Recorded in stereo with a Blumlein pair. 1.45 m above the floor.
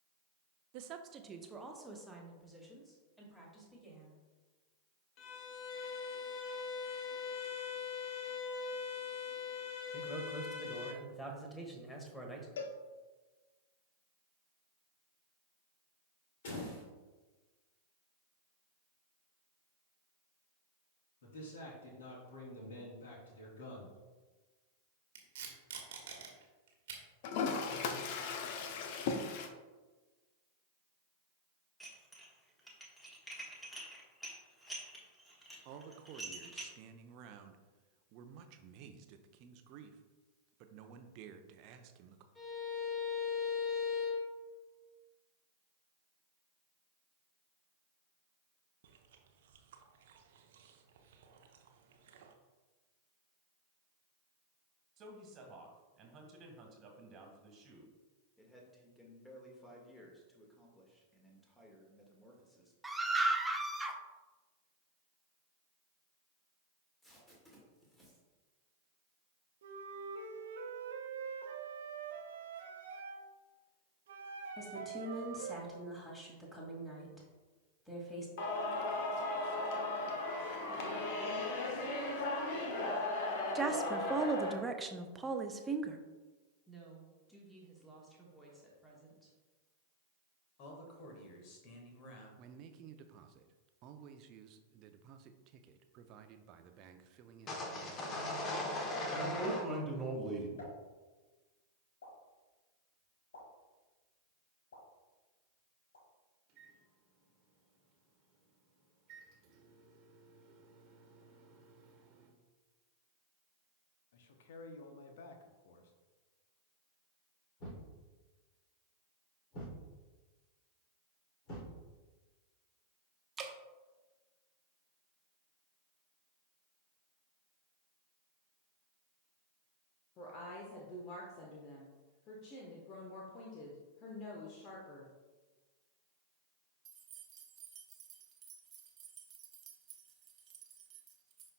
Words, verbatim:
The substitutes were also assigned their positions, and practice began. He rode close to the door and without hesitation asked for a light. But this act did not bring the men back to their gun. All the courtiers standing round were much amazed at the king's grief, but no one dared to ask him the cause. So he set off, and hunted and hunted up and down for the shoe. It had taken barely five years to accomplish an entire metamorphosis. As the two men sat in the hush of the coming night, their faces... Jasper followed the direction of Polly's finger. No, Duty has lost her voice at present. All the courtiers standing round. When making a deposit, always use the deposit ticket provided by the bank, filling in... Mind an old lady. I shall carry you on my back, of course. Her eyes had blue marks under them. Her chin had grown more pointed, her nose sharper.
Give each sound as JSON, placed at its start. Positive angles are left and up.
{"t": 0.7, "sound": "a woman speaking", "azimuth_deg": -45, "distance_m": 0.6}
{"t": 5.2, "sound": "a violin", "azimuth_deg": 40, "distance_m": 0.8}
{"t": 9.9, "sound": "a man speaking", "azimuth_deg": 5, "distance_m": 1.4}
{"t": 12.6, "sound": "a cowbell", "azimuth_deg": 65, "distance_m": 0.6}
{"t": 16.4, "sound": "a door slam", "azimuth_deg": 55, "distance_m": 2.5}
{"t": 21.2, "sound": "a man speaking", "azimuth_deg": 60, "distance_m": 3.0}
{"t": 25.1, "sound": "tape being pulled", "azimuth_deg": -55, "distance_m": 1.3}
{"t": 27.2, "sound": "a toilet flushing", "azimuth_deg": 50, "distance_m": 0.6}
{"t": 31.8, "sound": "dishes clattering", "azimuth_deg": 5, "distance_m": 1.4}
{"t": 35.6, "sound": "a man speaking", "azimuth_deg": -40, "distance_m": 0.7}
{"t": 42.4, "sound": "a violin", "azimuth_deg": 20, "distance_m": 2.5}
{"t": 48.8, "sound": "chewing", "azimuth_deg": -55, "distance_m": 0.7}
{"t": 55.0, "sound": "a man speaking", "azimuth_deg": -30, "distance_m": 1.7}
{"t": 58.4, "sound": "a man speaking", "azimuth_deg": 5, "distance_m": 1.6}
{"t": 62.8, "sound": "a scream", "azimuth_deg": -5, "distance_m": 0.8}
{"t": 67.0, "sound": "tape being pulled", "azimuth_deg": 15, "distance_m": 2.0}
{"t": 69.6, "sound": "a flute", "azimuth_deg": -60, "distance_m": 0.9}
{"t": 74.6, "sound": "a woman speaking", "azimuth_deg": 10, "distance_m": 2.0}
{"t": 78.4, "sound": "singing", "azimuth_deg": 45, "distance_m": 1.2}
{"t": 83.5, "sound": "a woman speaking", "azimuth_deg": -15, "distance_m": 0.7}
{"t": 86.7, "sound": "a woman speaking", "azimuth_deg": 5, "distance_m": 1.4}
{"t": 90.6, "sound": "a man speaking", "azimuth_deg": 40, "distance_m": 1.6}
{"t": 92.4, "sound": "a man speaking", "azimuth_deg": -40, "distance_m": 0.6}
{"t": 97.5, "sound": "sawing", "azimuth_deg": 30, "distance_m": 1.1}
{"t": 99.1, "sound": "a man speaking", "azimuth_deg": -5, "distance_m": 1.7}
{"t": 100.6, "sound": "a pop", "azimuth_deg": 65, "distance_m": 1.8}
{"t": 106.5, "sound": "a microwave", "azimuth_deg": -35, "distance_m": 1.4}
{"t": 114.1, "sound": "a man speaking", "azimuth_deg": 55, "distance_m": 0.9}
{"t": 117.6, "sound": "a thud", "azimuth_deg": 35, "distance_m": 2.5}
{"t": 123.4, "sound": "dripping", "azimuth_deg": -15, "distance_m": 0.8}
{"t": 130.2, "sound": "a woman speaking", "azimuth_deg": 35, "distance_m": 1.1}
{"t": 136.8, "sound": "keys jangling", "azimuth_deg": -30, "distance_m": 0.9}